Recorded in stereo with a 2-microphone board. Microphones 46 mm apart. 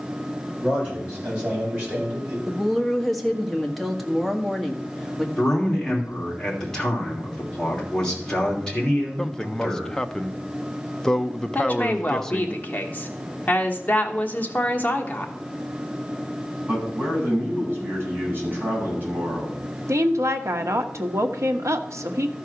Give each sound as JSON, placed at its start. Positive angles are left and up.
{"t": 0.6, "sound": "a man speaking", "side_deg": -20, "distance_m": 6.0}
{"t": 2.5, "sound": "a woman speaking", "side_deg": 0, "distance_m": 1.4}
{"t": 5.4, "sound": "a man speaking", "side_deg": 10, "distance_m": 3.0}
{"t": 9.2, "sound": "a man speaking", "side_deg": 10, "distance_m": 0.5}
{"t": 11.6, "sound": "a woman speaking", "side_deg": 30, "distance_m": 1.2}
{"t": 16.7, "sound": "a man speaking", "side_deg": -45, "distance_m": 6.5}
{"t": 19.9, "sound": "a woman speaking", "side_deg": -80, "distance_m": 1.0}